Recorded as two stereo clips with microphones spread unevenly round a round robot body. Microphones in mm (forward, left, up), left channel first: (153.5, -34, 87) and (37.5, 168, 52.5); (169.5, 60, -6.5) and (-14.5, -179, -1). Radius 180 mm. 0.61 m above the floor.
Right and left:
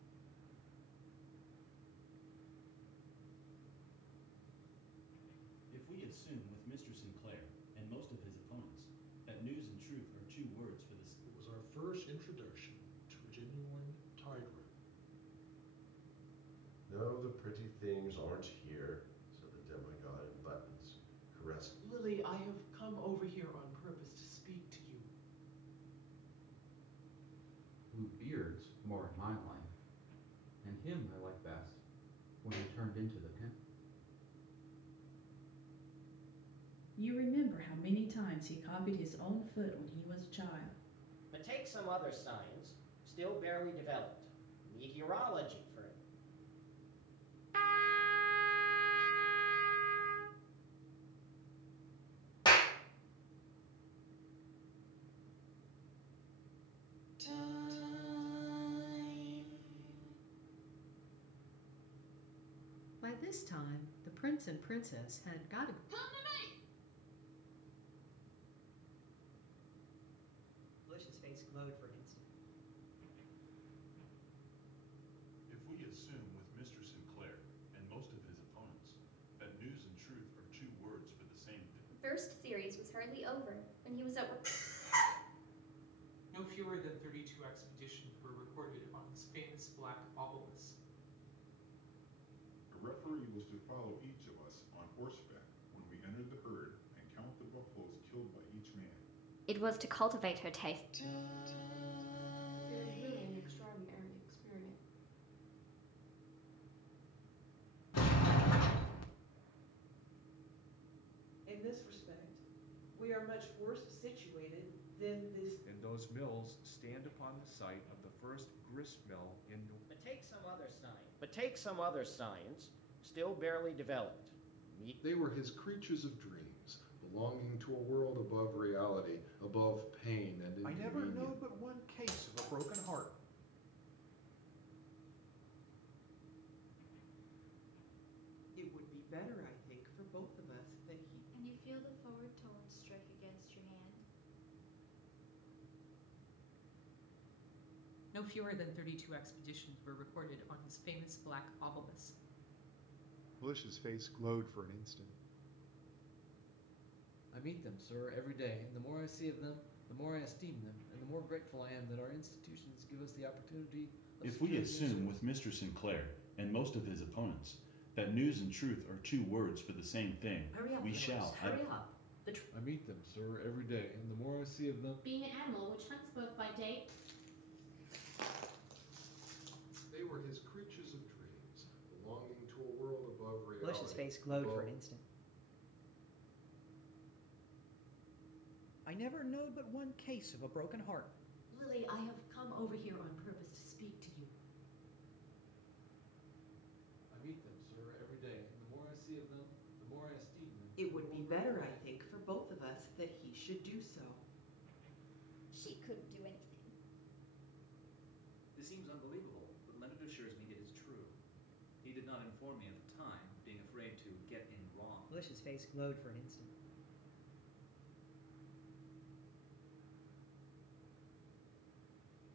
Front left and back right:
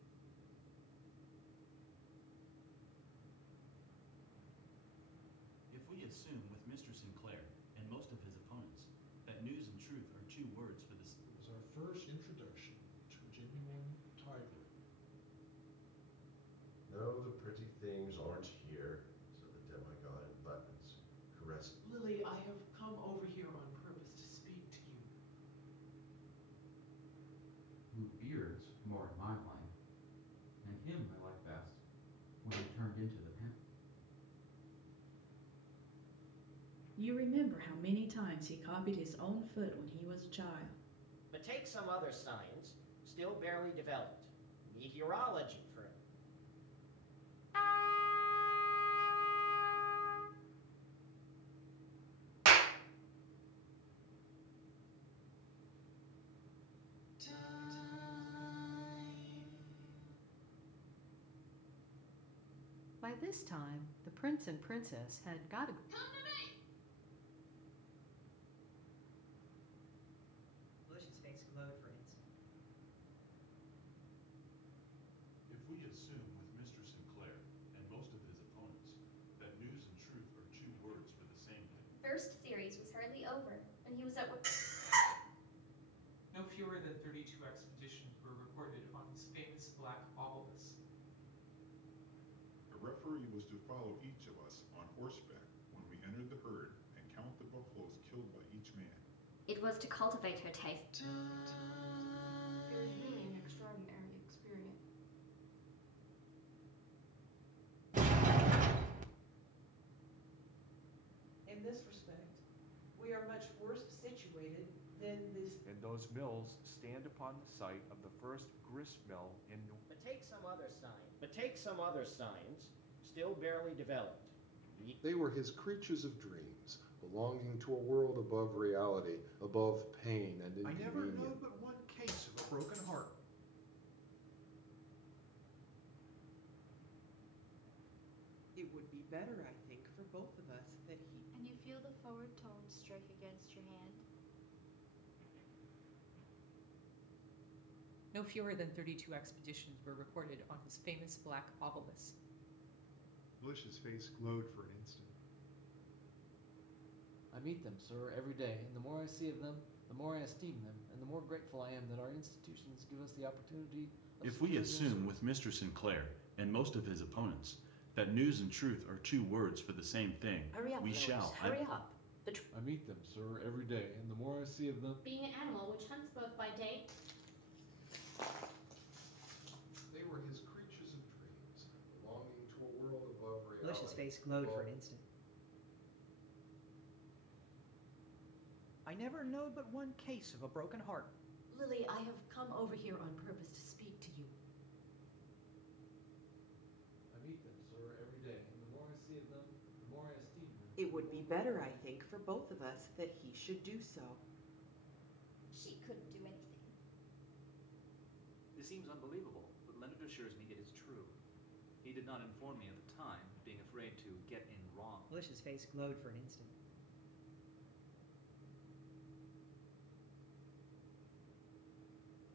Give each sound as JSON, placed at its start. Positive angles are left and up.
{"t": 5.7, "sound": "a man speaking", "azimuth_deg": -120, "distance_m": 1.7}
{"t": 11.2, "sound": "a man speaking", "azimuth_deg": 105, "distance_m": 3.5}
{"t": 16.9, "sound": "a man speaking", "azimuth_deg": 125, "distance_m": 3.5}
{"t": 21.8, "sound": "a woman speaking", "azimuth_deg": 105, "distance_m": 4.5}
{"t": 27.9, "sound": "a man speaking", "azimuth_deg": 80, "distance_m": 3.0}
{"t": 32.5, "sound": "a pop", "azimuth_deg": -115, "distance_m": 1.5}
{"t": 37.0, "sound": "a woman speaking", "azimuth_deg": -95, "distance_m": 1.2}
{"t": 41.3, "sound": "a man speaking", "azimuth_deg": -170, "distance_m": 1.4}
{"t": 47.5, "sound": "a trumpet", "azimuth_deg": 70, "distance_m": 1.0}
{"t": 52.5, "sound": "a clap", "azimuth_deg": -135, "distance_m": 1.1}
{"t": 57.2, "sound": "singing", "azimuth_deg": 95, "distance_m": 1.3}
{"t": 63.0, "sound": "a woman speaking", "azimuth_deg": -45, "distance_m": 0.9}
{"t": 65.9, "sound": "a woman speaking", "azimuth_deg": 60, "distance_m": 1.9}
{"t": 70.9, "sound": "a man speaking", "azimuth_deg": 100, "distance_m": 3.0}
{"t": 75.5, "sound": "a man speaking", "azimuth_deg": 105, "distance_m": 3.5}
{"t": 81.9, "sound": "a woman speaking", "azimuth_deg": 70, "distance_m": 3.5}
{"t": 84.4, "sound": "breathing", "azimuth_deg": -140, "distance_m": 1.8}
{"t": 86.3, "sound": "a woman speaking", "azimuth_deg": 70, "distance_m": 4.5}
{"t": 92.7, "sound": "a man speaking", "azimuth_deg": -85, "distance_m": 1.7}
{"t": 99.5, "sound": "a woman speaking", "azimuth_deg": 40, "distance_m": 0.8}
{"t": 100.9, "sound": "singing", "azimuth_deg": 5, "distance_m": 0.6}
{"t": 102.7, "sound": "a woman speaking", "azimuth_deg": -165, "distance_m": 2.5}
{"t": 107.9, "sound": "a sliding door", "azimuth_deg": -65, "distance_m": 0.8}
{"t": 111.5, "sound": "a woman speaking", "azimuth_deg": 160, "distance_m": 2.5}
{"t": 115.7, "sound": "a man speaking", "azimuth_deg": -45, "distance_m": 0.8}
{"t": 119.9, "sound": "a man speaking", "azimuth_deg": -55, "distance_m": 1.5}
{"t": 121.2, "sound": "a man speaking", "azimuth_deg": -170, "distance_m": 0.6}
{"t": 125.0, "sound": "a man speaking", "azimuth_deg": -50, "distance_m": 1.0}
{"t": 130.6, "sound": "a man speaking", "azimuth_deg": -170, "distance_m": 0.9}
{"t": 132.1, "sound": "a clink", "azimuth_deg": 105, "distance_m": 2.0}
{"t": 138.6, "sound": "a woman speaking", "azimuth_deg": -80, "distance_m": 1.0}
{"t": 141.3, "sound": "a woman speaking", "azimuth_deg": -40, "distance_m": 1.7}
{"t": 148.1, "sound": "a woman speaking", "azimuth_deg": -75, "distance_m": 0.8}
{"t": 153.4, "sound": "a man speaking", "azimuth_deg": 65, "distance_m": 0.7}
{"t": 157.3, "sound": "a man speaking", "azimuth_deg": -60, "distance_m": 0.9}
{"t": 164.2, "sound": "a man speaking", "azimuth_deg": -115, "distance_m": 0.7}
{"t": 170.5, "sound": "a woman speaking", "azimuth_deg": -35, "distance_m": 1.8}
{"t": 172.5, "sound": "a man speaking", "azimuth_deg": -75, "distance_m": 0.7}
{"t": 175.0, "sound": "a woman speaking", "azimuth_deg": 155, "distance_m": 1.8}
{"t": 176.9, "sound": "footsteps", "azimuth_deg": -25, "distance_m": 1.5}
{"t": 179.9, "sound": "a man speaking", "azimuth_deg": 90, "distance_m": 4.5}
{"t": 183.6, "sound": "a man speaking", "azimuth_deg": -165, "distance_m": 0.6}
{"t": 188.9, "sound": "a man speaking", "azimuth_deg": -30, "distance_m": 0.6}
{"t": 191.5, "sound": "a woman speaking", "azimuth_deg": -85, "distance_m": 1.5}
{"t": 197.1, "sound": "a man speaking", "azimuth_deg": 120, "distance_m": 2.5}
{"t": 200.8, "sound": "a woman speaking", "azimuth_deg": -45, "distance_m": 1.4}
{"t": 205.5, "sound": "a woman speaking", "azimuth_deg": -5, "distance_m": 1.5}
{"t": 208.6, "sound": "a man speaking", "azimuth_deg": -30, "distance_m": 1.8}
{"t": 215.1, "sound": "a man speaking", "azimuth_deg": -90, "distance_m": 0.6}